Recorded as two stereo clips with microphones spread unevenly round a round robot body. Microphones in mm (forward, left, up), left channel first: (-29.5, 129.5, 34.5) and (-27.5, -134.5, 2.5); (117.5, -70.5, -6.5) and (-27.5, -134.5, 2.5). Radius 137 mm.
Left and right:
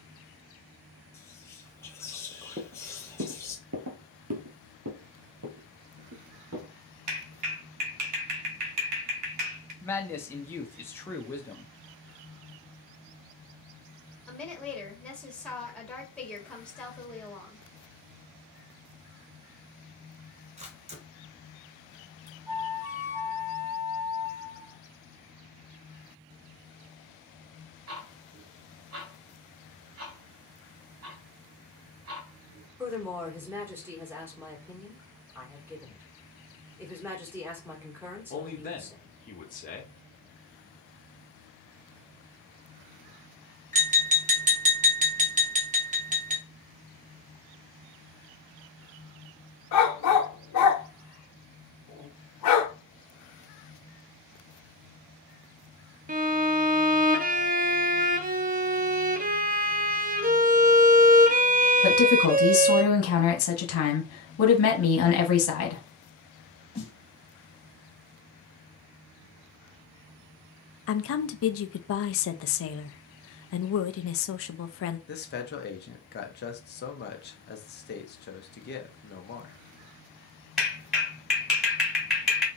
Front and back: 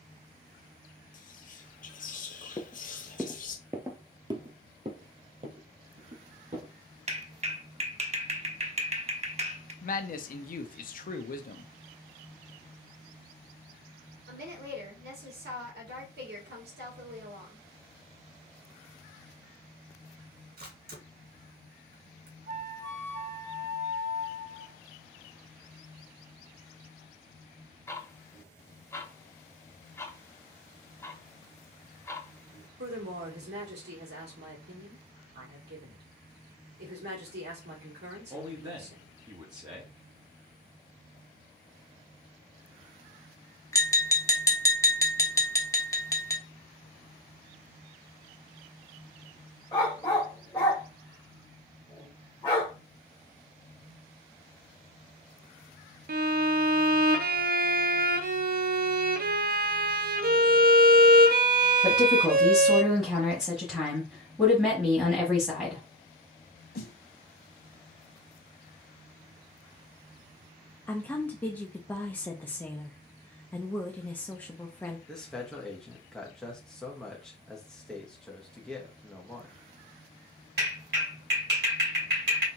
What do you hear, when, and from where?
1.1 s whispering: 5° left, 1.3 m
2.6 s footsteps: 35° right, 1.0 m; by 6.7 s 120° right, 2.5 m
7.1 s a clap: 110° right, 1.3 m
9.8 s a man speaking: 5° left, 0.8 m
14.3 s a woman speaking: straight behind, 2.0 m
20.6 s a camera shutter: 155° right, 2 m
22.5 s a flute: 165° right, 2.5 m
27.9 s ticking: 50° right, 1.4 m
32.8 s a woman speaking: 170° right, 2 m
38.3 s a man speaking: 140° left, 1.2 m
43.7 s tapping: 40° right, 1.3 m
49.7 s a dog barking: 100° left, 1.1 m
56.1 s a violin: 140° right, 0.7 m
61.8 s a woman speaking: 115° left, 1.4 m
66.8 s a snare drum: 30° left, 1.0 m
70.9 s a woman speaking: 100° left, 0.6 m
75.1 s a man speaking: 105° left, 1.1 m
80.6 s a clap: 175° right, 2.5 m